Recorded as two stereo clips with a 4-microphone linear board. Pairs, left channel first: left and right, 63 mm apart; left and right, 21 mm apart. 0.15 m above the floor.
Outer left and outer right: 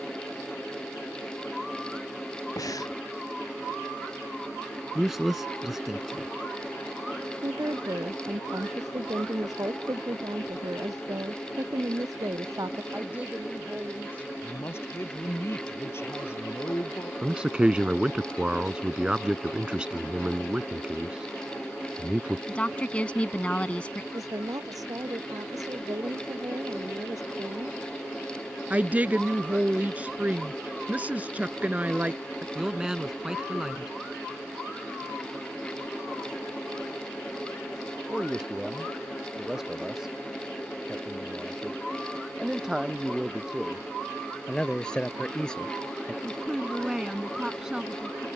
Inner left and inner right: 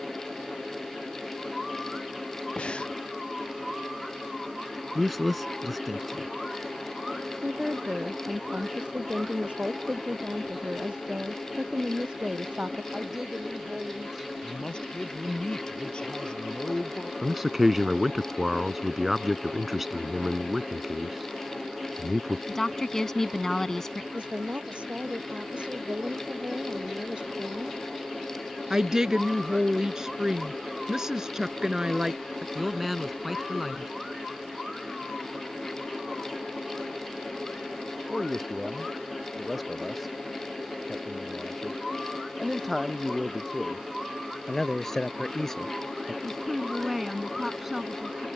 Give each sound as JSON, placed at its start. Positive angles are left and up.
{"t": 2.6, "sound": "breathing", "side_deg": 65}
{"t": 5.0, "sound": "a man speaking", "side_deg": -5}
{"t": 7.4, "sound": "a woman speaking", "side_deg": -65}
{"t": 12.9, "sound": "a woman speaking", "side_deg": -25}
{"t": 14.4, "sound": "a man speaking", "side_deg": 40}
{"t": 17.2, "sound": "a man speaking", "side_deg": -15}
{"t": 22.5, "sound": "a woman speaking", "side_deg": 20}
{"t": 24.1, "sound": "a woman speaking", "side_deg": -70}
{"t": 28.7, "sound": "a woman speaking", "side_deg": -25}
{"t": 32.5, "sound": "a man speaking", "side_deg": -10}
{"t": 38.1, "sound": "a man speaking", "side_deg": -5}
{"t": 44.5, "sound": "a man speaking", "side_deg": 15}
{"t": 46.2, "sound": "a woman speaking", "side_deg": -10}